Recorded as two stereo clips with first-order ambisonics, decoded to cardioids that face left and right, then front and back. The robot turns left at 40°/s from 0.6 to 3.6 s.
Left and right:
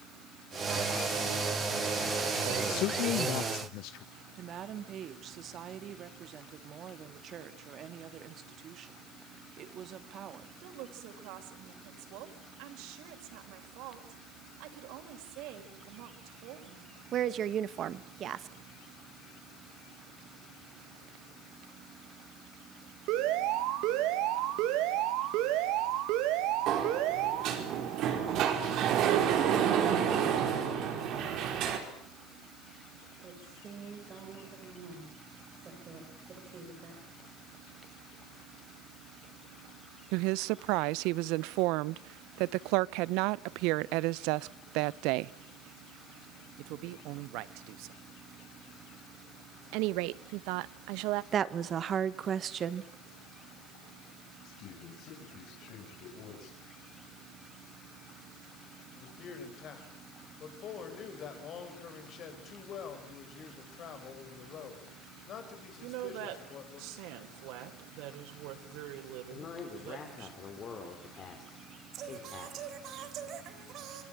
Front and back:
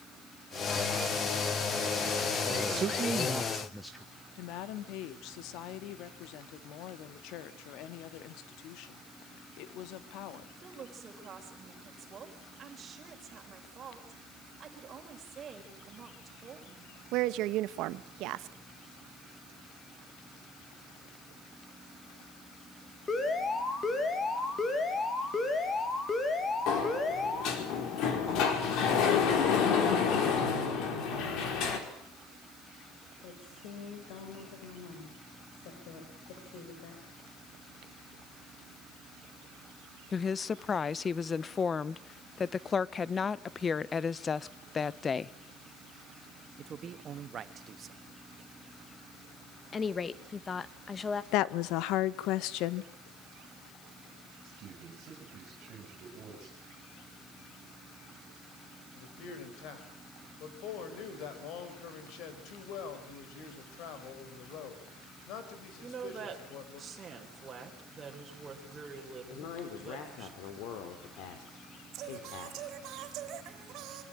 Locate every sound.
2.7 s a man speaking: 125° left, 1.0 m; by 4.0 s 85° left, 1.0 m
4.3 s a woman speaking: 35° right, 1.9 m
10.6 s a woman speaking: 115° right, 4.5 m
17.1 s a woman speaking: 145° right, 1.1 m
23.1 s an alarm: 75° right, 2 m
26.7 s a sliding door: 45° right, 4.5 m
33.2 s a woman speaking: 25° right, 6 m
40.1 s a woman speaking: 70° right, 0.6 m
46.6 s a man speaking: 120° right, 1.4 m
49.7 s a woman speaking: 75° right, 1.1 m
51.3 s a woman speaking: 30° right, 1.2 m
54.4 s a man speaking: 135° left, 5.5 m
59.0 s a man speaking: 35° left, 5 m
65.8 s a woman speaking: 110° right, 4 m
69.3 s a man speaking: 30° left, 4 m
71.9 s singing: 140° right, 4 m